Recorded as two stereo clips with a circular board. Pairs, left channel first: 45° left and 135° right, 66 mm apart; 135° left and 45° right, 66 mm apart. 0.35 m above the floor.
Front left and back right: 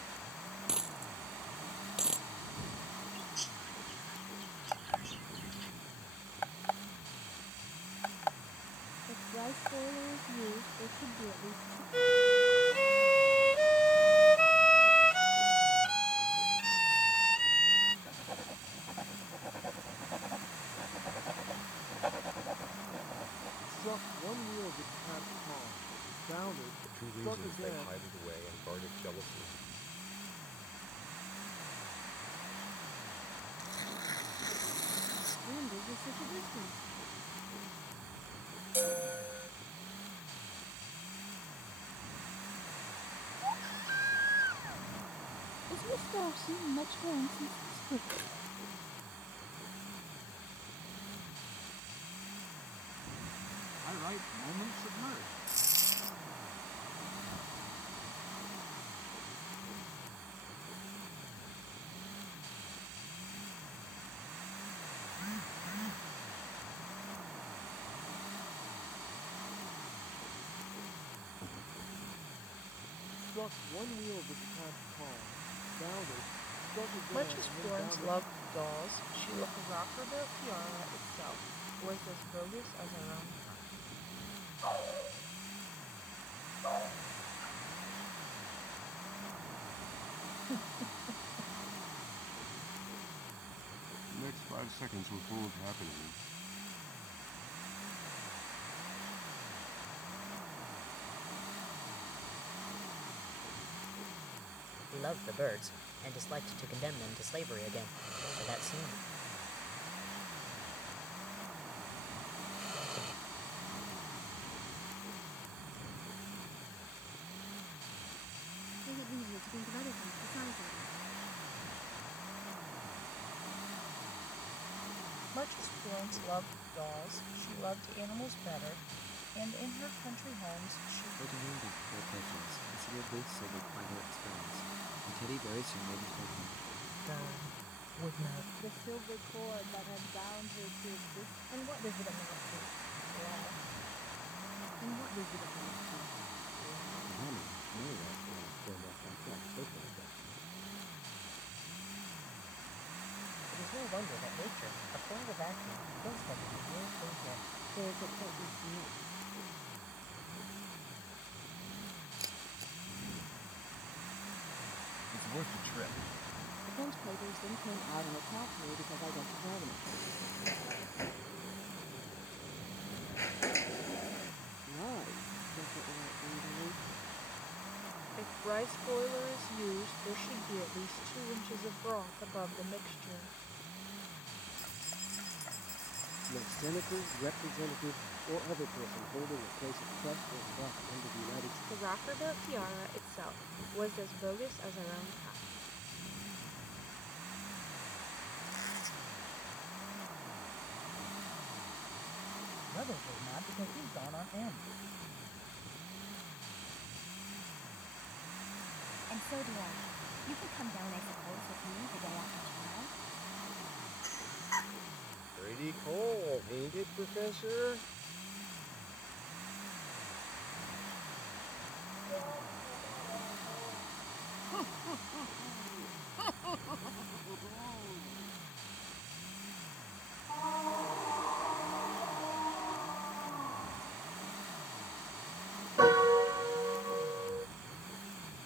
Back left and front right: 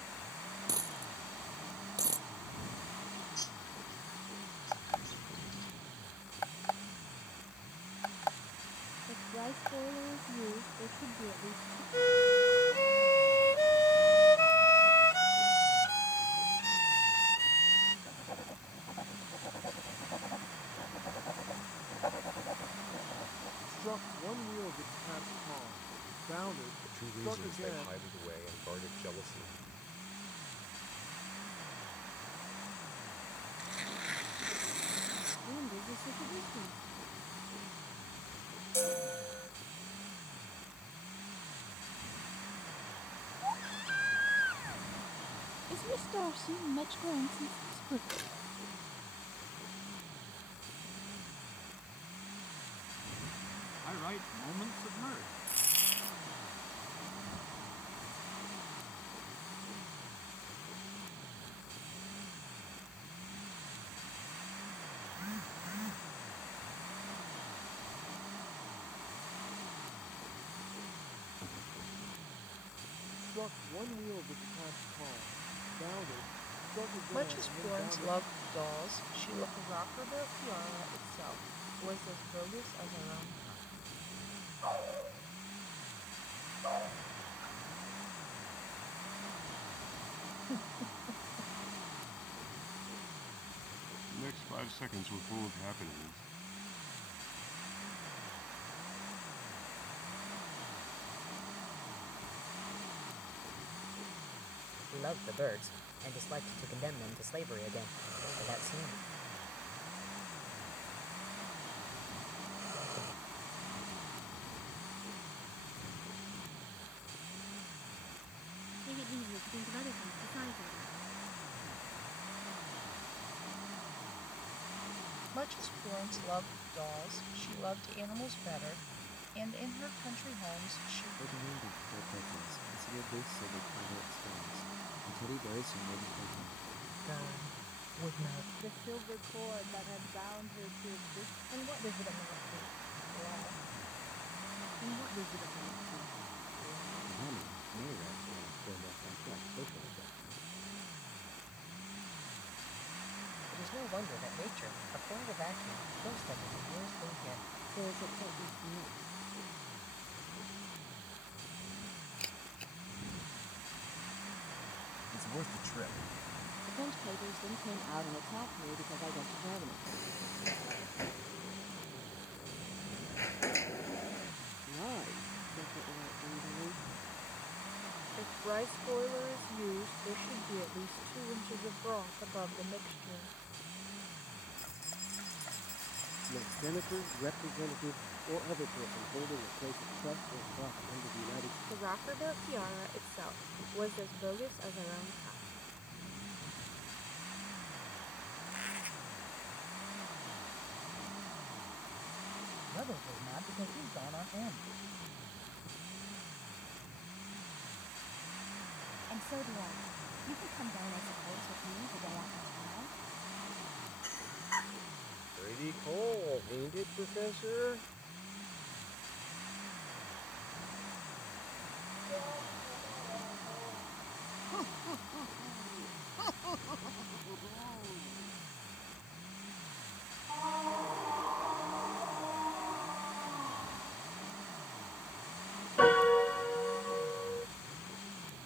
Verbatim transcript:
If rice boiler is used, there should be at least two. Struck one wheel of the detached car, bounded, for two reasons they hide it away and guard it jealously. And there's a situation. Isn't this girl seem much more inconsistent? I write moments of mirth. Struck one wheel of the detached car, bounded, struck again. Much as Florence loved dolls, she loved the Rockerbell tiara itself, was as bogus as her own time. The next five seconds were full of happening. He loved the birds, and disliked to condemn them to slavery again, but that seemed. Make it easier to think of other things besides that. Much as Florence loved dolls, she loved animals better, and in her country homes she... What do you mean by their preference? Consider this so they find their experience. And Teddy Bears and Lady Pokemon. God would not. The silver cord that had bound her to exist. And what does it amount to? Yeah. And what does it amount to? Honey, no right now for more complex social adjustment. It is no wonder that nature, according to vacuum, does such a weird thing here. There is a potent news. It's worth the trip. The fence papers then came out and attacked me because I got the revenue. Nice. That's what the right thing to do. If rice boiler is used, there should be at least two inches of broth above the mixture. No senator, representative, or other person holding a place of trust or trust under the United States. The Rockerbell tiara itself was as bogus as our own time. Ruddles was mad because he's gone on end. And so do I. You can come down, I suppose, with me the day after tomorrow. Pretty cold, ain't it, Professor?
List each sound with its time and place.
0.7 s a dropped coin: 55° right
3.1 s a bird: 135° left
4.7 s an alarm clock: 95° left
9.1 s a woman speaking: 90° left
11.9 s a violin: 120° left
18.1 s writing: 135° left
23.6 s a man speaking: 55° left
26.9 s a man speaking: 35° left
33.6 s tearing paper: 35° left
35.5 s a woman speaking: 150° left
38.7 s a chime: 175° left
43.4 s a baby crying: 115° right
45.7 s a woman speaking: 50° left
48.1 s a gunshot: 120° right
53.9 s a man speaking: 160° right
55.5 s a dropped coin: 165° right
65.0 s a phone buzzing: 5° left
71.4 s a cupboard door: 50° left
73.1 s a man speaking: 5° right
77.1 s a woman speaking: 80° left
79.6 s a woman speaking: 75° right
84.6 s a dog barking: 5° right
90.5 s a giggle: 105° left
94.1 s a man speaking: 145° right
104.9 s a man speaking: 55° right
108.0 s snoring: 55° right
118.9 s a woman speaking: 20° left
125.3 s a woman speaking: 60° left
131.2 s a man speaking: 135° left
137.1 s a woman speaking: 125° right
138.6 s a woman speaking: 15° left
141.5 s a woman speaking: 105° left
144.8 s a woman speaking: 20° left
147.1 s a man speaking: 60° left
153.5 s a man speaking: 45° left
157.8 s a woman speaking: 115° left
162.2 s a camera shutter: 150° right
165.1 s a man speaking: 105° left
166.7 s a woman speaking: 35° left
169.9 s a sliding door: 90° left
174.7 s a woman speaking: 35° left
178.2 s a woman speaking: 15° right
184.6 s keys jangling: 90° left
186.3 s a man speaking: 80° left
191.7 s a woman speaking: 75° right
198.4 s a squeak: 25° left
202.7 s a man speaking: 5° right
209.1 s a woman speaking: 10° right
214.0 s breathing: 85° left
215.4 s a man speaking: 165° left
222.1 s a shout: 10° left
224.5 s laughter: 110° left
230.3 s a scream: 15° left
235.8 s a piano: 160° right